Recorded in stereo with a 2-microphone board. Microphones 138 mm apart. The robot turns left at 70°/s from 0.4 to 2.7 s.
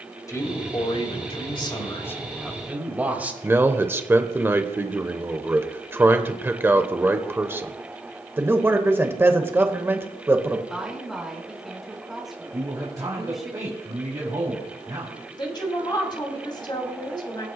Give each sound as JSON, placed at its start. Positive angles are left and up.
{"t": 0.3, "sound": "a man speaking", "azimuth_deg": 145, "distance_m": 1.9}
{"t": 3.4, "sound": "a man speaking", "side_deg": -15, "distance_m": 0.8}
{"t": 8.4, "sound": "a man speaking", "side_deg": -15, "distance_m": 1.2}
{"t": 10.7, "sound": "a woman speaking", "side_deg": 0, "distance_m": 3.0}
{"t": 12.5, "sound": "a man speaking", "side_deg": -25, "distance_m": 4.0}
{"t": 15.4, "sound": "a woman speaking", "side_deg": 35, "distance_m": 2.5}